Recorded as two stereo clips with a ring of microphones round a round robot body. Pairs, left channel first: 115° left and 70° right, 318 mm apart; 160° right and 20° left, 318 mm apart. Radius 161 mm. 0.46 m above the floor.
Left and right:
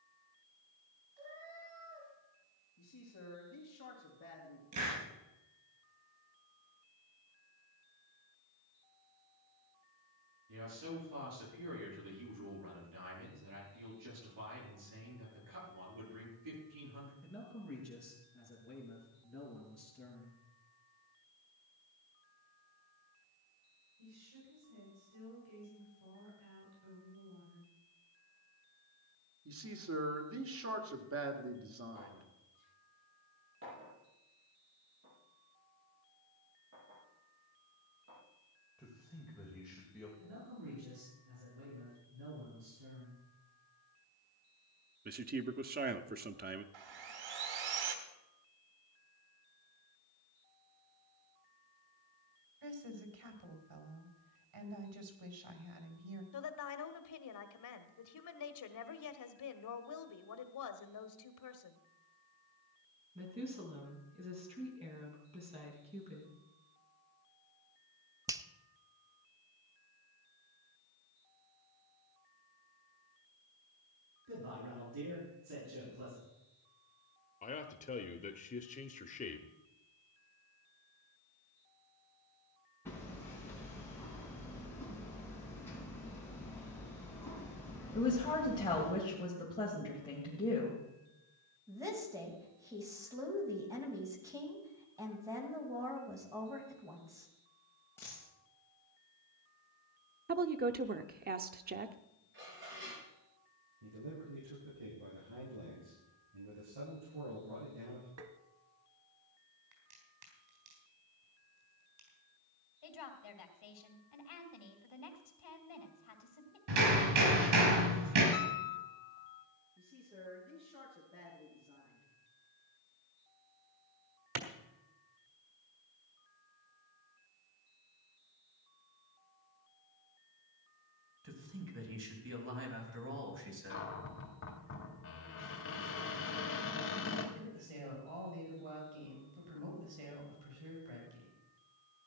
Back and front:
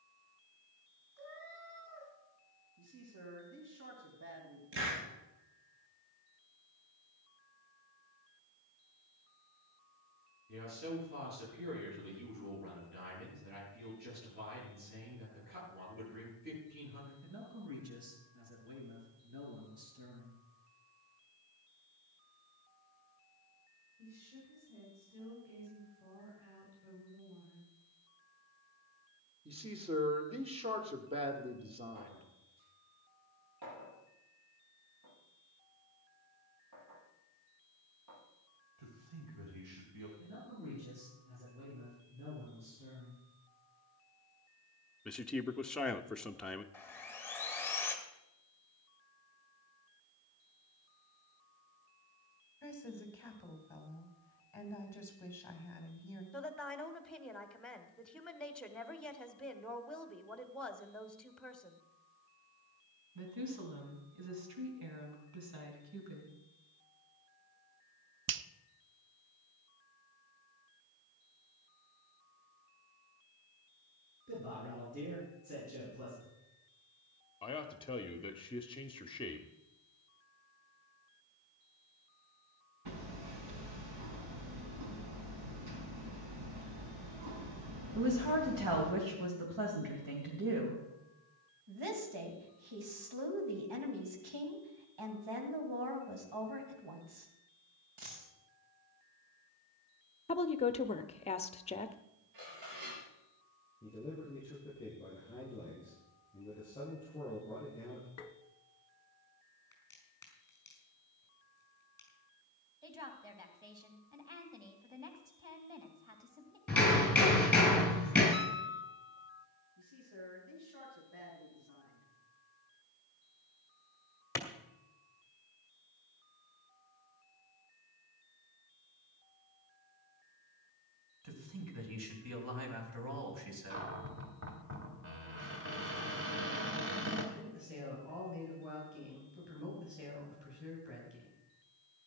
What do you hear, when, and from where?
1.2 s a cat meowing: 75° right, 5 m
2.8 s a man speaking: 60° left, 3.5 m
4.7 s a hiss: 30° right, 4.5 m
10.5 s a man speaking: 40° right, 9.5 m
17.2 s a man speaking: 25° left, 7 m
24.0 s a woman speaking: 60° right, 7 m
29.4 s a man speaking: 45° right, 1.7 m
31.9 s a clink: 15° right, 7.5 m
38.8 s a man speaking: 20° left, 3 m
40.2 s a man speaking: 50° right, 6.5 m
45.0 s a man speaking: 70° right, 0.7 m
46.7 s sawing: 75° right, 1.7 m
52.6 s a woman speaking: 75° right, 3 m
56.3 s a woman speaking: 115° left, 1.5 m
63.1 s a woman speaking: 5° left, 4 m
68.3 s a finger snap: 5° left, 0.6 m
74.3 s a man speaking: 45° right, 7.5 m
77.4 s a man speaking: 145° left, 0.9 m
82.8 s hammering: 30° left, 4 m
87.9 s a woman speaking: 35° left, 3 m
91.7 s a woman speaking: 10° left, 3 m
98.0 s a dropped coin: 30° left, 5 m
100.3 s a woman speaking: 105° right, 0.8 m
102.3 s dishes clattering: 10° right, 6 m
103.8 s a man speaking: 80° right, 9.5 m
108.2 s tapping: 105° right, 1.2 m
109.7 s a crack: 75° right, 4 m
112.8 s a woman speaking: 100° left, 2.5 m
116.7 s hammering: 70° right, 6.5 m
118.3 s a piano: 100° left, 1.0 m
119.8 s a man speaking: 5° left, 7.5 m
124.3 s a clap: 80° right, 1.6 m
131.2 s a man speaking: 15° right, 4 m
133.7 s a cupboard door: 70° left, 2.5 m
137.3 s a man speaking: 65° right, 9 m